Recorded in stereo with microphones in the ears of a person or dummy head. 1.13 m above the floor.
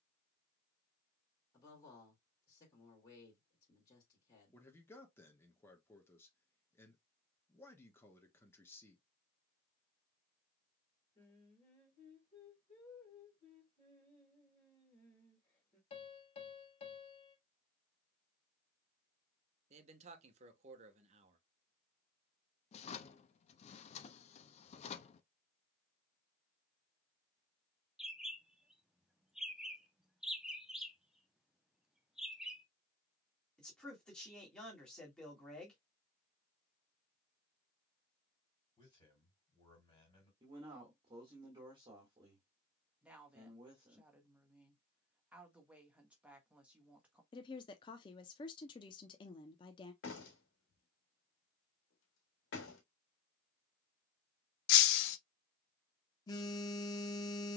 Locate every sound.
1.5 s a man speaking: 20° left (ahead or behind), 2 m
4.5 s a man speaking: 15° left (ahead or behind), 1.1 m
11.2 s singing: 25° left (ahead or behind), 3 m
15.9 s a piano: 30° left (ahead or behind), 1.6 m
19.7 s a man speaking: 40° right (ahead or behind), 0.9 m
22.7 s a drawer: 40° left (ahead or behind), 0.7 m
28.0 s a bird: 5° right (ahead or behind), 0.5 m
33.6 s a man speaking: 5° left (ahead or behind), 2 m
38.8 s a man speaking: 25° left (ahead or behind), 3.5 m
40.4 s a man speaking: 25° right (ahead or behind), 1.7 m
43.0 s a woman speaking: 5° right (ahead or behind), 1.4 m
47.3 s a woman speaking: 20° left (ahead or behind), 0.5 m
50.0 s a door slam: 70° left (ahead or behind), 1.6 m
54.7 s breaking glass: 55° left (ahead or behind), 0.5 m
56.3 s a phone buzzing: 20° left (ahead or behind), 0.8 m